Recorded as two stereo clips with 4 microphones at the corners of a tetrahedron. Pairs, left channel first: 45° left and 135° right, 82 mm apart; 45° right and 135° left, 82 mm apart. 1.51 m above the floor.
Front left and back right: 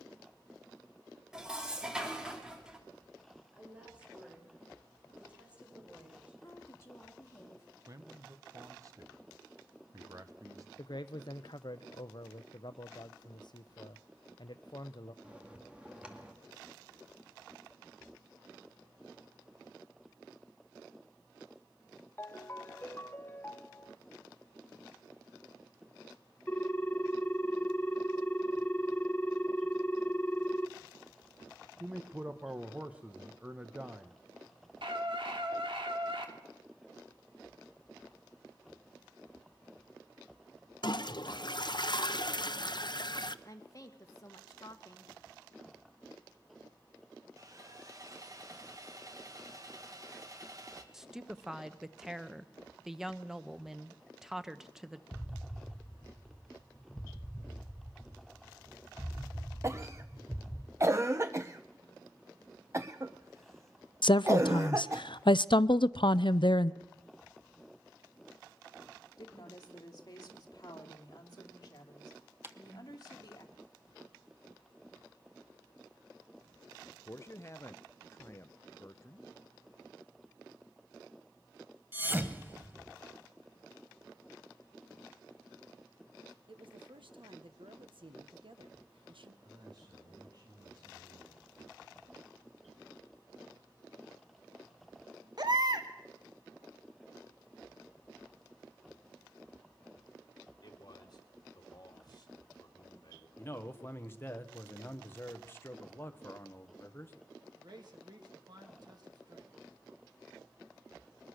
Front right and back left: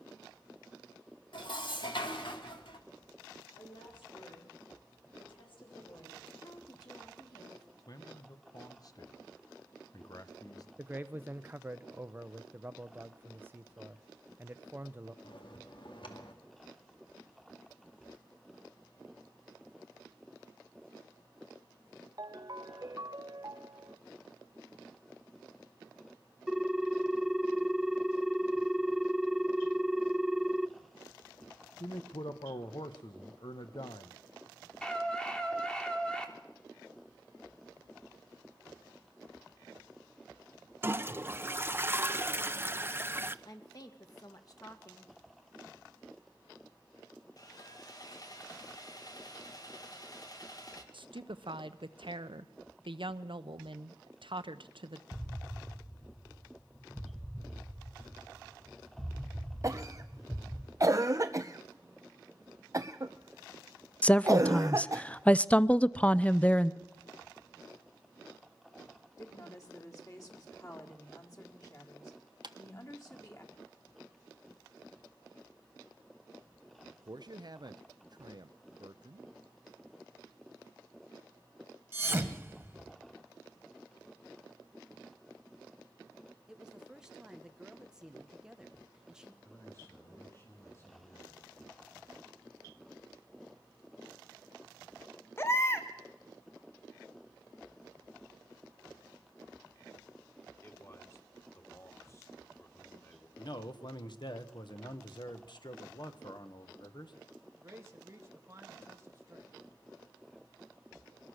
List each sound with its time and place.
1.3 s dishes clattering: 55° right, 2 m
3.5 s a woman speaking: 60° right, 7 m
6.4 s a woman speaking: 10° right, 4 m
7.8 s a man speaking: 85° right, 1.5 m
10.8 s a man speaking: 70° left, 0.6 m
15.2 s a bell: 60° right, 2.5 m
22.2 s a ringtone: 105° left, 0.8 m
26.5 s a ringtone: 55° left, 0.5 m
31.8 s a man speaking: 65° right, 1.1 m
34.8 s a scream: 125° right, 3.5 m
40.8 s a toilet flushing: 70° left, 0.7 m
43.5 s a woman speaking: straight ahead, 2 m
47.4 s sawing: 85° right, 1.9 m
50.9 s a woman speaking: 140° left, 1.0 m
55.1 s an explosion: 45° left, 1.3 m
59.6 s a cough: straight behind, 0.6 m
64.0 s a woman speaking: 30° left, 0.5 m
69.2 s a woman speaking: 5° left, 3 m
72.4 s a clap: 165° left, 1.2 m
76.9 s a man speaking: 105° left, 0.6 m
81.9 s a thud: straight behind, 1.6 m
86.5 s a woman speaking: 145° right, 1.4 m
89.4 s a man speaking: 105° right, 9 m
95.4 s a baby crying: 105° right, 1.3 m
100.6 s a man speaking: 10° left, 2.5 m
103.4 s a man speaking: 15° right, 1.5 m
107.6 s a man speaking: 170° right, 3 m